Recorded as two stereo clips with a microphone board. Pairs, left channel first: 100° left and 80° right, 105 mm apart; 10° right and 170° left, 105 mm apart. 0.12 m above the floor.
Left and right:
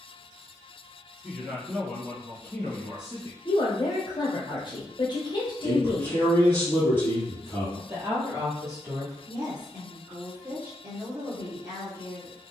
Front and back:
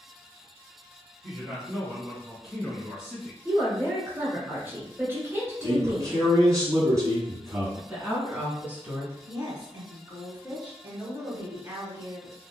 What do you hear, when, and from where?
1.2 s a man speaking: 140° right, 1.5 m; by 3.4 s 80° left, 1.8 m
3.5 s a woman speaking: 110° left, 1.6 m
5.6 s a man speaking: 150° left, 2.0 m
7.8 s a woman speaking: 120° right, 1.3 m
9.2 s a woman speaking: 130° right, 2.0 m